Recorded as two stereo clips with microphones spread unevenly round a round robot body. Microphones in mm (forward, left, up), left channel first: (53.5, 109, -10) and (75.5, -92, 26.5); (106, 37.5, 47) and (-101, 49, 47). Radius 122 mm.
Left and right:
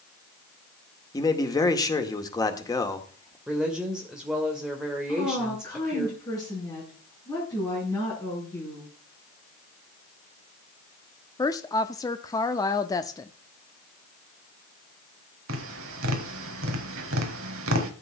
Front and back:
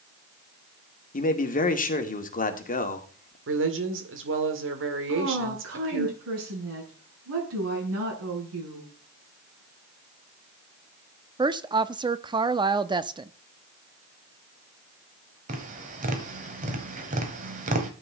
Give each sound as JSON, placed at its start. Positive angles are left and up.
{"t": 1.1, "sound": "a man speaking", "azimuth_deg": 35, "distance_m": 2.0}
{"t": 3.5, "sound": "a woman speaking", "azimuth_deg": -175, "distance_m": 2.0}
{"t": 5.1, "sound": "a woman speaking", "azimuth_deg": 175, "distance_m": 7.0}
{"t": 11.4, "sound": "a woman speaking", "azimuth_deg": 130, "distance_m": 0.7}
{"t": 15.5, "sound": "tapping", "azimuth_deg": -125, "distance_m": 1.5}